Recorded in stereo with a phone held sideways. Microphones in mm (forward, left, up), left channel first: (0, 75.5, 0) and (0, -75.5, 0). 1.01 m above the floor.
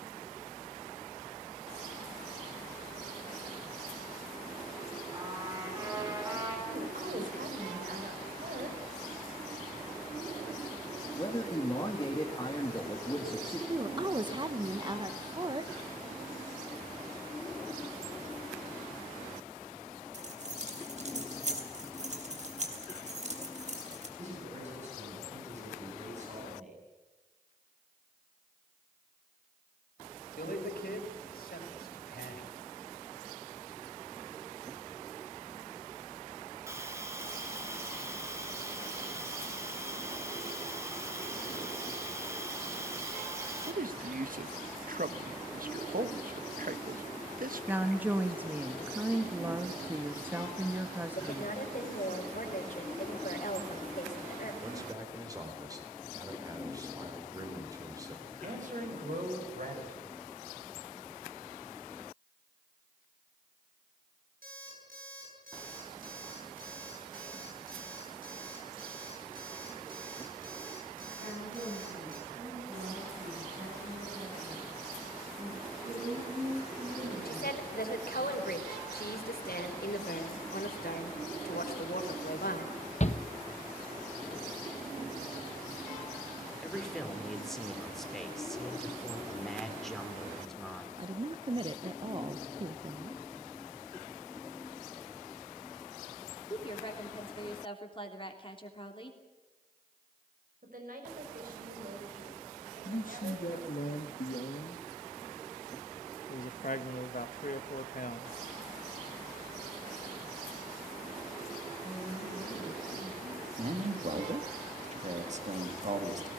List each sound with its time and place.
5.1 s a trumpet: 25° right (ahead or behind), 9.5 m
6.7 s a woman speaking: 65° right (ahead or behind), 4.5 m
11.1 s a man speaking: 25° left (ahead or behind), 2 m
13.7 s a woman speaking: 30° right (ahead or behind), 1.0 m
20.1 s keys jangling: 50° right (ahead or behind), 3 m
24.2 s a man speaking: 50° right (ahead or behind), 9.5 m
30.4 s a man speaking: 85° left, 4 m
36.7 s a hiss: 15° right (ahead or behind), 1.7 m
43.7 s a man speaking: 65° right (ahead or behind), 1.1 m
47.7 s a woman speaking: 10° right (ahead or behind), 1.3 m
51.1 s a woman speaking: 60° left (ahead or behind), 4 m
54.6 s a man speaking: 25° right (ahead or behind), 4 m
58.2 s a man speaking: 55° right (ahead or behind), 6 m
64.4 s an alarm clock: 65° right (ahead or behind), 10 m
71.2 s a woman speaking: 65° right (ahead or behind), 9 m
77.2 s a woman speaking: 85° left, 3.5 m
83.0 s a shout: 50° left (ahead or behind), 0.9 m
86.6 s a man speaking: 5° left (ahead or behind), 2.5 m
91.0 s a woman speaking: 35° right (ahead or behind), 0.6 m
96.5 s a woman speaking: 35° left (ahead or behind), 3 m
100.6 s a woman speaking: 65° right (ahead or behind), 5 m
102.8 s a man speaking: 65° left (ahead or behind), 1.6 m
106.3 s a man speaking: 60° left (ahead or behind), 0.8 m
111.8 s a woman speaking: 50° right (ahead or behind), 10 m
113.6 s a man speaking: 50° right (ahead or behind), 2 m